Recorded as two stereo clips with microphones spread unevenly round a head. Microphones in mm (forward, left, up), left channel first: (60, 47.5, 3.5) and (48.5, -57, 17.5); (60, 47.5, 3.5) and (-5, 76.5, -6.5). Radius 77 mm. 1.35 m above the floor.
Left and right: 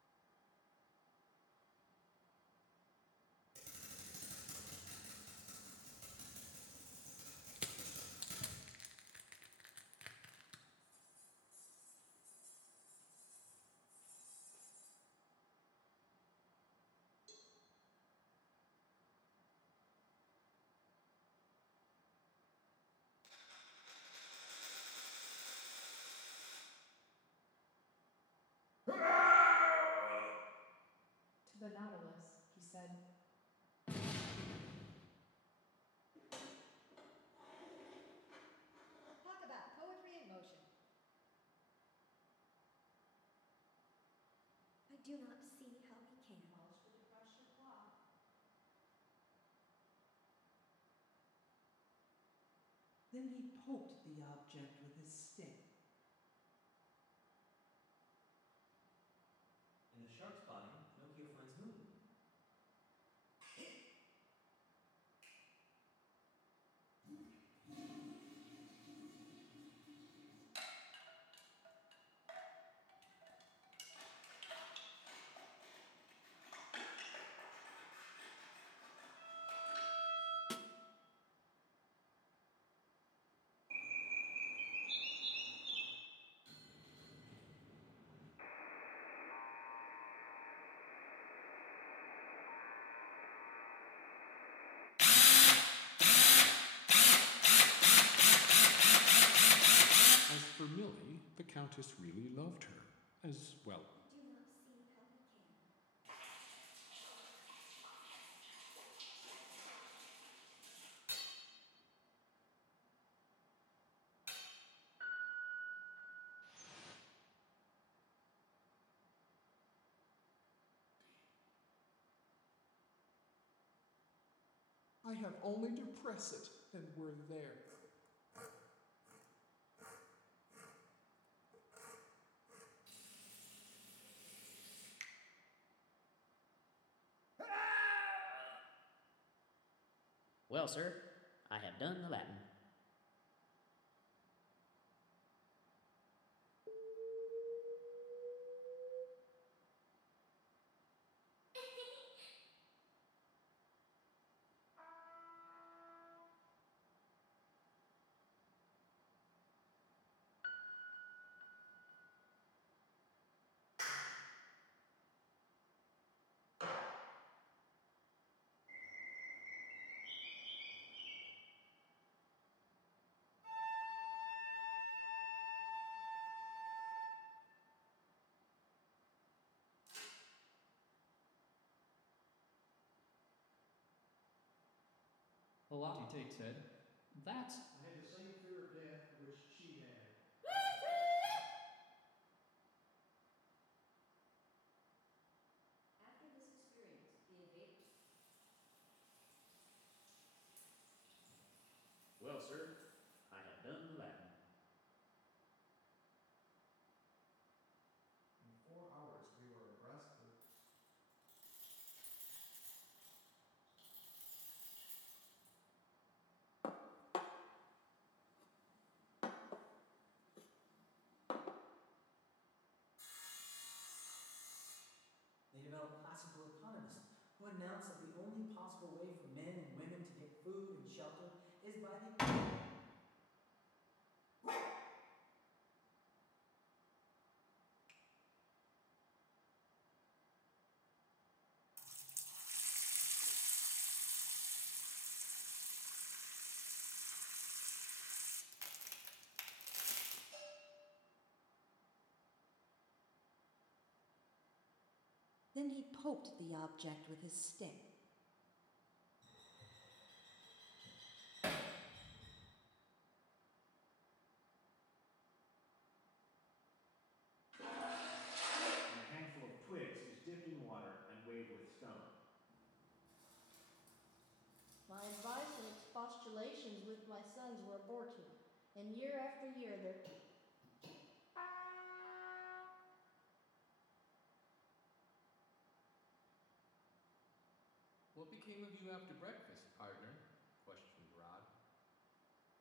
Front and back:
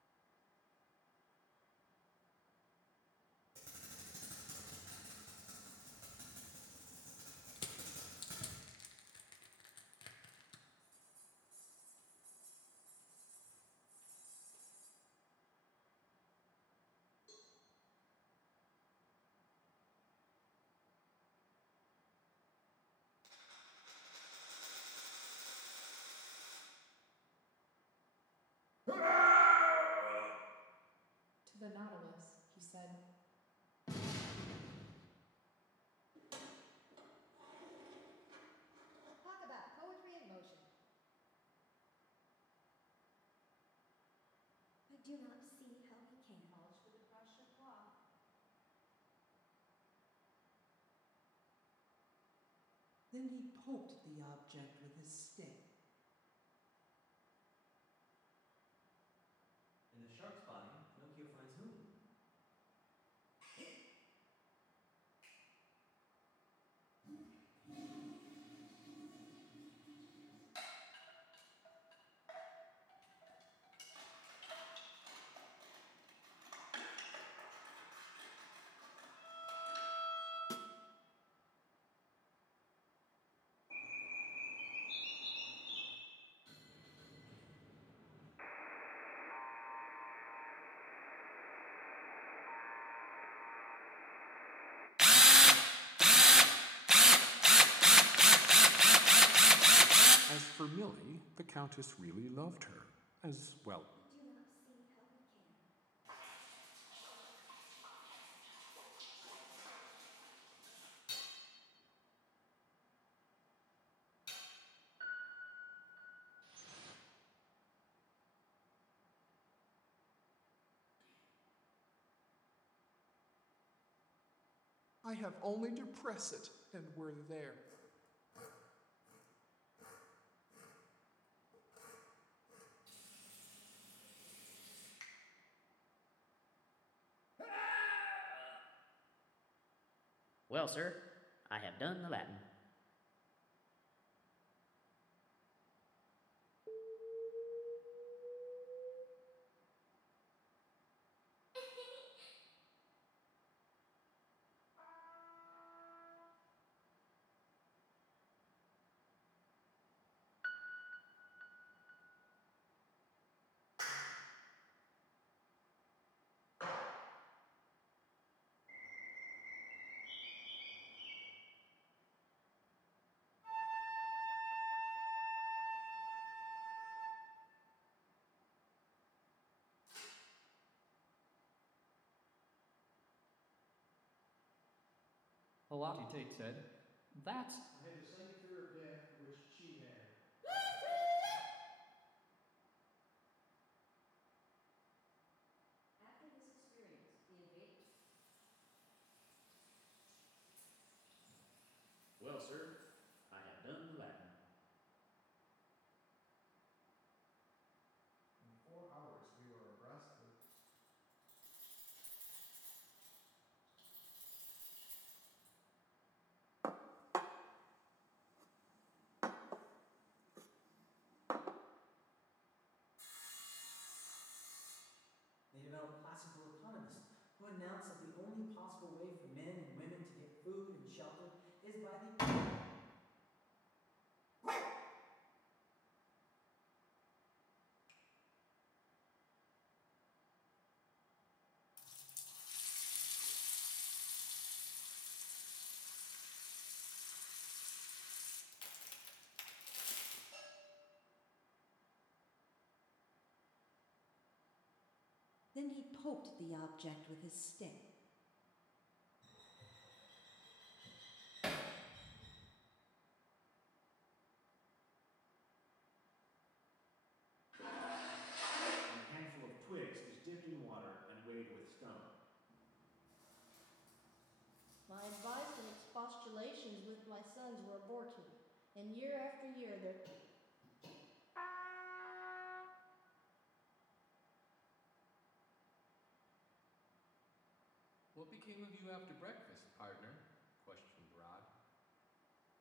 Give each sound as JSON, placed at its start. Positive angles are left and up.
{"t": 3.5, "sound": "typing on a keyboard", "azimuth_deg": -135, "distance_m": 2.5}
{"t": 7.6, "sound": "crushing", "azimuth_deg": -15, "distance_m": 0.9}
{"t": 10.7, "sound": "a bell", "azimuth_deg": -175, "distance_m": 2.0}
{"t": 17.3, "sound": "a cowbell", "azimuth_deg": -95, "distance_m": 1.8}
{"t": 23.2, "sound": "a dropped coin", "azimuth_deg": -145, "distance_m": 2.0}
{"t": 28.9, "sound": "a scream", "azimuth_deg": -160, "distance_m": 1.8}
{"t": 31.5, "sound": "a woman speaking", "azimuth_deg": 155, "distance_m": 1.7}
{"t": 33.9, "sound": "an explosion", "azimuth_deg": 10, "distance_m": 2.0}
{"t": 36.1, "sound": "keys jangling", "azimuth_deg": 175, "distance_m": 1.4}
{"t": 39.2, "sound": "a woman speaking", "azimuth_deg": -155, "distance_m": 1.3}
{"t": 44.9, "sound": "a woman speaking", "azimuth_deg": -10, "distance_m": 1.6}
{"t": 46.5, "sound": "a woman speaking", "azimuth_deg": -95, "distance_m": 5.0}
{"t": 53.1, "sound": "a woman speaking", "azimuth_deg": 130, "distance_m": 1.4}
{"t": 59.9, "sound": "a man speaking", "azimuth_deg": -105, "distance_m": 6.0}
{"t": 63.4, "sound": "a gasp", "azimuth_deg": -60, "distance_m": 3.0}
{"t": 65.2, "sound": "a finger snap", "azimuth_deg": -90, "distance_m": 6.0}
{"t": 67.0, "sound": "a toilet flushing", "azimuth_deg": -90, "distance_m": 4.5}
{"t": 70.5, "sound": "a chime", "azimuth_deg": -80, "distance_m": 1.6}
{"t": 74.0, "sound": "scissors", "azimuth_deg": 145, "distance_m": 2.5}
{"t": 79.2, "sound": "a violin", "azimuth_deg": -55, "distance_m": 3.0}
{"t": 80.5, "sound": "a snare drum", "azimuth_deg": 5, "distance_m": 0.6}
{"t": 83.7, "sound": "a bird", "azimuth_deg": -85, "distance_m": 1.3}
{"t": 86.5, "sound": "a bell", "azimuth_deg": -110, "distance_m": 5.0}
{"t": 88.4, "sound": "a buzzer", "azimuth_deg": 55, "distance_m": 0.8}
{"t": 95.0, "sound": "a drill", "azimuth_deg": 70, "distance_m": 0.9}
{"t": 100.3, "sound": "a man speaking", "azimuth_deg": 100, "distance_m": 0.6}
{"t": 103.9, "sound": "a woman speaking", "azimuth_deg": -75, "distance_m": 4.0}
{"t": 106.0, "sound": "dripping", "azimuth_deg": -145, "distance_m": 0.8}
{"t": 111.1, "sound": "hammering", "azimuth_deg": -30, "distance_m": 3.5}
{"t": 115.0, "sound": "a piano", "azimuth_deg": -170, "distance_m": 2.0}
{"t": 116.4, "sound": "dripping", "azimuth_deg": 175, "distance_m": 0.9}
{"t": 121.0, "sound": "whispering", "azimuth_deg": -40, "distance_m": 2.0}
{"t": 125.0, "sound": "a woman speaking", "azimuth_deg": 75, "distance_m": 1.0}
{"t": 127.6, "sound": "sawing", "azimuth_deg": -30, "distance_m": 1.2}
{"t": 132.9, "sound": "frying", "azimuth_deg": -140, "distance_m": 3.5}
{"t": 135.0, "sound": "a finger snap", "azimuth_deg": -85, "distance_m": 0.8}
{"t": 137.4, "sound": "a scream", "azimuth_deg": -40, "distance_m": 1.3}
{"t": 140.5, "sound": "a man speaking", "azimuth_deg": 50, "distance_m": 0.7}
{"t": 146.7, "sound": "an alarm", "azimuth_deg": -110, "distance_m": 0.8}
{"t": 151.5, "sound": "a giggle", "azimuth_deg": -115, "distance_m": 2.0}
{"t": 154.8, "sound": "a trumpet", "azimuth_deg": -25, "distance_m": 2.5}
{"t": 160.4, "sound": "a piano", "azimuth_deg": 60, "distance_m": 0.7}
{"t": 163.8, "sound": "a clap", "azimuth_deg": -145, "distance_m": 3.0}
{"t": 166.6, "sound": "a gunshot", "azimuth_deg": -90, "distance_m": 3.0}
{"t": 168.7, "sound": "a bird", "azimuth_deg": -100, "distance_m": 3.0}
{"t": 173.4, "sound": "a flute", "azimuth_deg": -105, "distance_m": 5.5}
{"t": 179.9, "sound": "a crack", "azimuth_deg": -90, "distance_m": 3.5}
{"t": 185.7, "sound": "a man speaking", "azimuth_deg": 90, "distance_m": 1.2}
{"t": 187.7, "sound": "a man speaking", "azimuth_deg": -90, "distance_m": 2.0}
{"t": 190.4, "sound": "a scream", "azimuth_deg": 5, "distance_m": 2.5}
{"t": 196.0, "sound": "a woman speaking", "azimuth_deg": -70, "distance_m": 3.5}
{"t": 197.8, "sound": "frying", "azimuth_deg": -90, "distance_m": 5.0}
{"t": 202.2, "sound": "a man speaking", "azimuth_deg": -170, "distance_m": 1.8}
{"t": 208.4, "sound": "a man speaking", "azimuth_deg": -95, "distance_m": 4.5}
{"t": 210.4, "sound": "keys jangling", "azimuth_deg": -145, "distance_m": 1.9}
{"t": 216.6, "sound": "dishes clattering", "azimuth_deg": 120, "distance_m": 0.5}
{"t": 223.0, "sound": "sawing", "azimuth_deg": 20, "distance_m": 3.5}
{"t": 225.5, "sound": "a man speaking", "azimuth_deg": -60, "distance_m": 3.5}
{"t": 232.2, "sound": "a door slam", "azimuth_deg": -5, "distance_m": 2.5}
{"t": 234.4, "sound": "a dog barking", "azimuth_deg": 65, "distance_m": 1.5}
{"t": 237.9, "sound": "a finger snap", "azimuth_deg": -20, "distance_m": 2.5}
{"t": 241.8, "sound": "a running tap", "azimuth_deg": -35, "distance_m": 0.7}
{"t": 248.5, "sound": "a crack", "azimuth_deg": -35, "distance_m": 1.3}
{"t": 250.3, "sound": "a bell", "azimuth_deg": -120, "distance_m": 5.5}
{"t": 255.6, "sound": "a woman speaking", "azimuth_deg": -50, "distance_m": 0.9}
{"t": 259.2, "sound": "a bird", "azimuth_deg": -85, "distance_m": 5.5}
{"t": 261.4, "sound": "hammering", "azimuth_deg": -110, "distance_m": 0.9}
{"t": 267.5, "sound": "a toilet flushing", "azimuth_deg": -75, "distance_m": 2.0}
{"t": 268.9, "sound": "a man speaking", "azimuth_deg": 155, "distance_m": 2.5}
{"t": 272.5, "sound": "chewing", "azimuth_deg": -65, "distance_m": 2.5}
{"t": 274.9, "sound": "a woman speaking", "azimuth_deg": -165, "distance_m": 1.2}
{"t": 280.0, "sound": "ticking", "azimuth_deg": -75, "distance_m": 5.5}
{"t": 281.4, "sound": "a trumpet", "azimuth_deg": 40, "distance_m": 0.9}
{"t": 288.1, "sound": "a man speaking", "azimuth_deg": 25, "distance_m": 1.8}